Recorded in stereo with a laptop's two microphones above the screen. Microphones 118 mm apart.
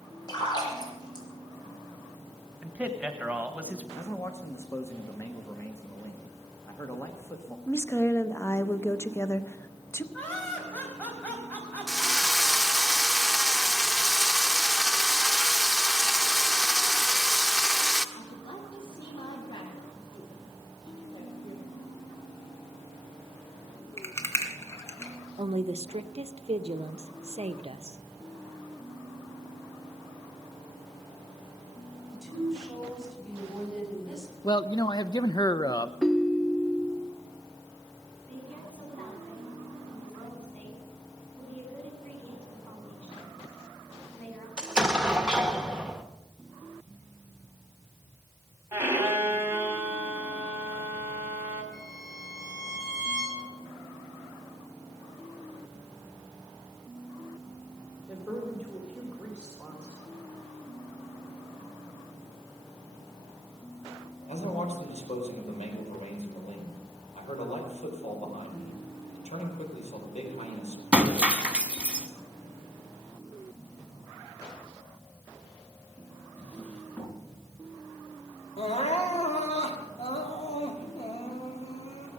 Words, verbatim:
And Pitt, after all, was his... As we're watching disposing of the mangled remains in the lane, I heard a light footfall. Miss Claire and I will go together to... Only the strictest vigilance saved us. Two souls to be awarded in this. Well, you know, I have given her. Uh... As I watched the disposing of the mangled remains in the lane, I heard a light footfall behind me. Turning quickly, saw the big hyenas.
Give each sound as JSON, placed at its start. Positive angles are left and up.
{"t": 0.3, "sound": "a splash", "side_deg": 35, "distance_m": 5.0}
{"t": 2.6, "sound": "a man speaking", "side_deg": -10, "distance_m": 1.2}
{"t": 4.0, "sound": "a man speaking", "side_deg": 25, "distance_m": 1.4}
{"t": 7.7, "sound": "a woman speaking", "side_deg": 20, "distance_m": 0.6}
{"t": 10.1, "sound": "laughter", "side_deg": 15, "distance_m": 5.5}
{"t": 11.9, "sound": "a drill", "side_deg": 5, "distance_m": 0.9}
{"t": 18.1, "sound": "a woman speaking", "side_deg": 45, "distance_m": 2.5}
{"t": 24.0, "sound": "a rattle", "side_deg": 25, "distance_m": 2.5}
{"t": 25.4, "sound": "a woman speaking", "side_deg": -60, "distance_m": 0.6}
{"t": 32.1, "sound": "a woman speaking", "side_deg": 0, "distance_m": 7.5}
{"t": 34.4, "sound": "a man speaking", "side_deg": 35, "distance_m": 0.5}
{"t": 36.0, "sound": "a ringtone", "side_deg": 5, "distance_m": 0.6}
{"t": 38.3, "sound": "a woman speaking", "side_deg": 10, "distance_m": 7.0}
{"t": 44.6, "sound": "an explosion", "side_deg": -5, "distance_m": 0.9}
{"t": 48.7, "sound": "a violin", "side_deg": -15, "distance_m": 3.0}
{"t": 51.7, "sound": "a violin", "side_deg": 5, "distance_m": 8.0}
{"t": 58.1, "sound": "a woman speaking", "side_deg": 10, "distance_m": 2.5}
{"t": 64.3, "sound": "a man speaking", "side_deg": 75, "distance_m": 4.5}
{"t": 70.9, "sound": "breaking glass", "side_deg": -10, "distance_m": 1.5}
{"t": 76.4, "sound": "a drawer", "side_deg": 10, "distance_m": 5.0}
{"t": 78.6, "sound": "crying", "side_deg": 60, "distance_m": 2.0}